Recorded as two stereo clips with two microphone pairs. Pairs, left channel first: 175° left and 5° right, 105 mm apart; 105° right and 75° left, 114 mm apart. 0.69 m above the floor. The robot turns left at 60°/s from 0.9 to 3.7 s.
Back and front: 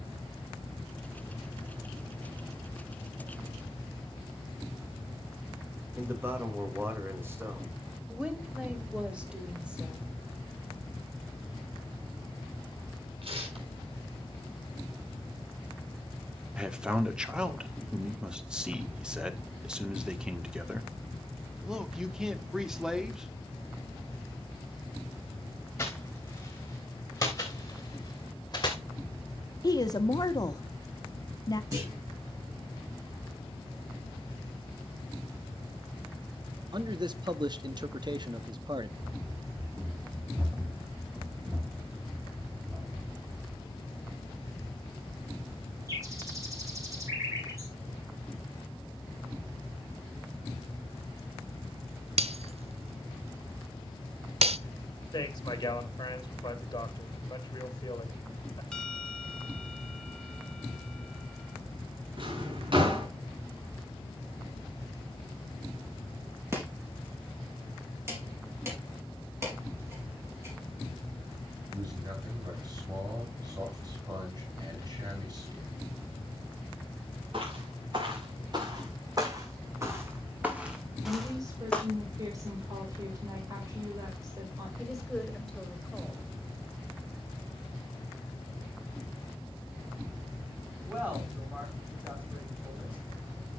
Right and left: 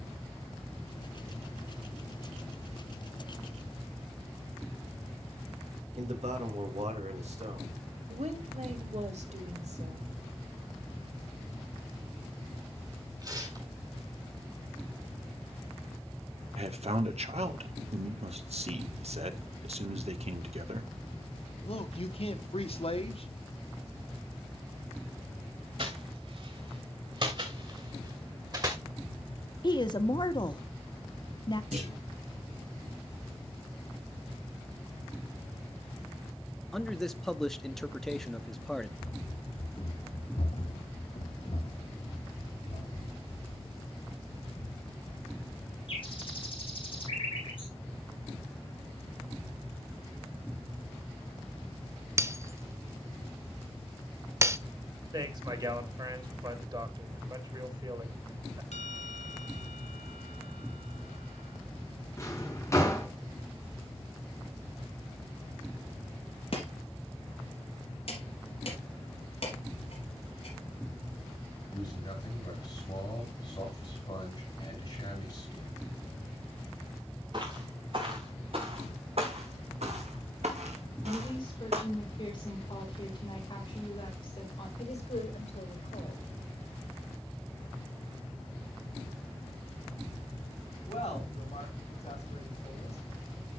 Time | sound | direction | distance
5.9 | a man speaking | 65° left | 2.5 m
8.1 | a woman speaking | 75° left | 2.5 m
13.2 | tearing paper | 20° left | 4.5 m
16.6 | a man speaking | 75° left | 1.5 m
21.6 | a man speaking | 85° right | 1.4 m
25.8 | footsteps | 110° left | 4.5 m
29.6 | a woman speaking | 140° right | 1.2 m
31.7 | a clunk | 55° left | 5 m
36.7 | a man speaking | 20° right | 0.9 m
39.0 | running footsteps | 55° right | 1.7 m
45.9 | a bird | 60° right | 8 m
52.2 | breaking glass | 10° left | 0.8 m
55.1 | a man speaking | 125° left | 2.5 m
58.7 | a bell | 100° right | 1.9 m
62.2 | a drawer | 40° right | 3 m
66.5 | chopping | 70° right | 6 m
71.7 | a man speaking | 55° right | 9 m
77.3 | footsteps | 30° left | 4.5 m
81.0 | a woman speaking | 55° right | 4 m
84.8 | a woman speaking | 95° right | 4 m
90.9 | a woman speaking | 80° right | 7 m